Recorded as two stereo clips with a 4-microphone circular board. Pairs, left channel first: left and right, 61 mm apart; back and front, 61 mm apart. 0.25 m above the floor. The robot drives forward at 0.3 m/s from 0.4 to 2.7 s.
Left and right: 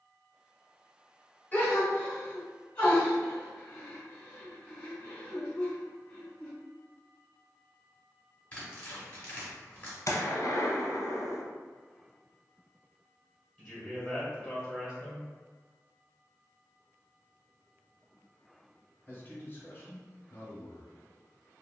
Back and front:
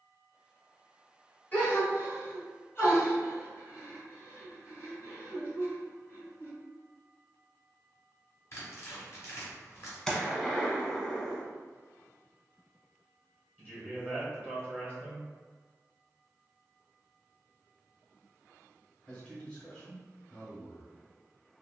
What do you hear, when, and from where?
1.5 s a gasp: 135° left, 1.3 m; by 6.5 s 145° left, 1.5 m
8.5 s tearing paper: 155° left, 1.5 m
10.1 s a gunshot: 100° left, 0.7 m
13.6 s a man speaking: 155° left, 1.5 m
19.1 s a man speaking: 120° left, 1.2 m